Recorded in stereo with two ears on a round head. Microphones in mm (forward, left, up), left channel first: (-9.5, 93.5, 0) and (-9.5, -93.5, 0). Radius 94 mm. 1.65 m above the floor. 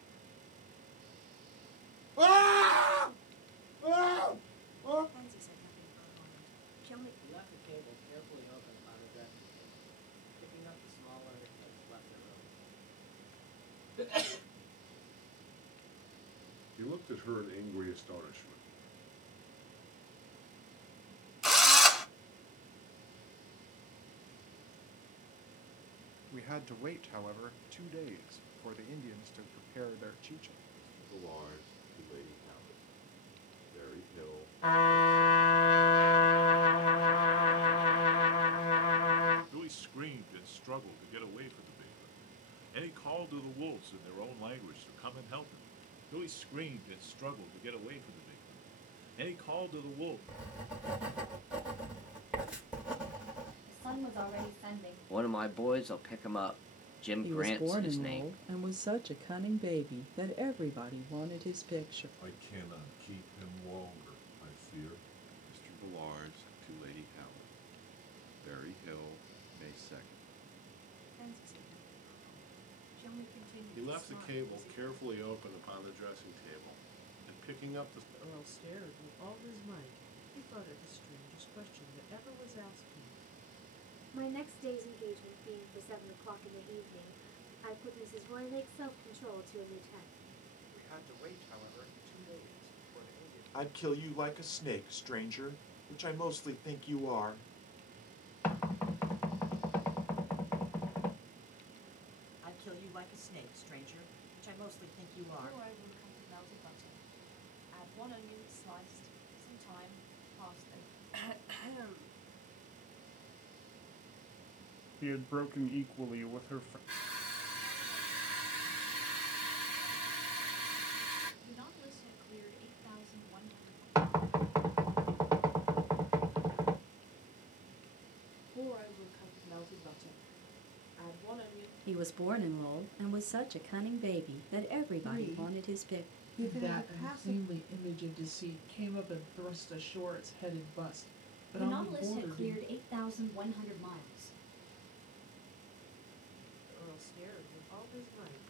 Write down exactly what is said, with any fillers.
Ah! Ah! Ah! Pansy said nothing for a moment. She only he left the cable carefully open upon addressing it, picking up the smaller and lesser rope. He looked at her in angry astonishment. We had to wait, however, two days for the Indians to prepare their chicha. The large to Lady Talbot, very ill. Billy screamed and struggled to get away from the baker, and he called to the wolves in their own language to come and help him. Billy screamed and struggled to get away from the baker, and he called to the wolves. The sun was already sending. One of my boys will pick him up. Jim he Grant's was born his name. Old and was such a cunning baby that everybody wanted his picture. I cannot keep him longer, I fear. Mister Villards to Lady Helen. Berry Hill, May second. He left the cable carefully open upon the dressing table, and picking up the... Earl stared with all his might. He thought it the strangest question that ever was asked him. My next day's engagement being for seven o'clock in the evening, I put Missus Roylake's self-control to a new test. We had to wait, however, two days for the Indian. I'd kill you like a snake, stranger, which I mostly think you are. I'd kill you like a snake, stranger, which I mostly think you are. Pour over a cup of melted butter. Add one onion sliced, some thyme, parsley. He had broken equally with her friend. The Nautilus had cleared eight thousand one hundred. Pour over a cup of melted butter. Add one onion. He was born in Lowell and was such a cunning baby that everybody Three. wanted his pick. Even that unseemly image of deceit came up and thrust ashore its headed bust. But the Nautilus had cleared eight thousand one hundred miles. Earl stared with all his might.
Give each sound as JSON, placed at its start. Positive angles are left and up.
{"t": 2.2, "sound": "a scream", "side_deg": -30, "distance_m": 0.8}
{"t": 5.1, "sound": "a woman speaking", "side_deg": -60, "distance_m": 1.2}
{"t": 7.2, "sound": "a man speaking", "side_deg": -85, "distance_m": 1.3}
{"t": 14.0, "sound": "a sneeze", "side_deg": -45, "distance_m": 2.5}
{"t": 16.8, "sound": "a man speaking", "side_deg": -65, "distance_m": 1.1}
{"t": 21.4, "sound": "a drill", "side_deg": 0, "distance_m": 0.6}
{"t": 26.3, "sound": "a man speaking", "side_deg": -40, "distance_m": 0.5}
{"t": 30.8, "sound": "a man speaking", "side_deg": -35, "distance_m": 4.5}
{"t": 34.6, "sound": "a trumpet", "side_deg": 25, "distance_m": 1.5}
{"t": 39.5, "sound": "a man speaking", "side_deg": -70, "distance_m": 0.7}
{"t": 46.1, "sound": "a man speaking", "side_deg": -40, "distance_m": 0.7}
{"t": 50.3, "sound": "writing", "side_deg": -5, "distance_m": 1.1}
{"t": 53.7, "sound": "a woman speaking", "side_deg": -35, "distance_m": 1.9}
{"t": 55.1, "sound": "a man speaking", "side_deg": 5, "distance_m": 0.6}
{"t": 57.2, "sound": "a woman speaking", "side_deg": -20, "distance_m": 0.7}
{"t": 62.2, "sound": "a man speaking", "side_deg": 15, "distance_m": 1.0}
{"t": 65.5, "sound": "a man speaking", "side_deg": -50, "distance_m": 0.6}
{"t": 71.2, "sound": "a woman speaking", "side_deg": -40, "distance_m": 2.5}
{"t": 73.8, "sound": "a man speaking", "side_deg": -65, "distance_m": 1.0}
{"t": 78.1, "sound": "a woman speaking", "side_deg": -25, "distance_m": 1.8}
{"t": 84.1, "sound": "a woman speaking", "side_deg": -35, "distance_m": 4.0}
{"t": 90.7, "sound": "a man speaking", "side_deg": -55, "distance_m": 2.0}
{"t": 93.5, "sound": "a man speaking", "side_deg": 20, "distance_m": 0.9}
{"t": 98.4, "sound": "knocking", "side_deg": 10, "distance_m": 0.8}
{"t": 102.4, "sound": "a man speaking", "side_deg": -50, "distance_m": 4.5}
{"t": 105.4, "sound": "a woman speaking", "side_deg": -50, "distance_m": 4.0}
{"t": 111.1, "sound": "throat clearing", "side_deg": -70, "distance_m": 0.6}
{"t": 115.0, "sound": "a man speaking", "side_deg": -5, "distance_m": 0.6}
{"t": 116.9, "sound": "crushing", "side_deg": -30, "distance_m": 2.0}
{"t": 121.4, "sound": "a woman speaking", "side_deg": -40, "distance_m": 2.0}
{"t": 124.0, "sound": "knocking", "side_deg": -15, "distance_m": 0.6}
{"t": 128.5, "sound": "a woman speaking", "side_deg": -35, "distance_m": 3.5}
{"t": 131.9, "sound": "a woman speaking", "side_deg": -75, "distance_m": 0.7}
{"t": 135.0, "sound": "a woman speaking", "side_deg": -20, "distance_m": 1.2}
{"t": 136.4, "sound": "a woman speaking", "side_deg": -80, "distance_m": 1.7}
{"t": 141.6, "sound": "a woman speaking", "side_deg": -50, "distance_m": 2.0}
{"t": 146.7, "sound": "a woman speaking", "side_deg": -40, "distance_m": 4.0}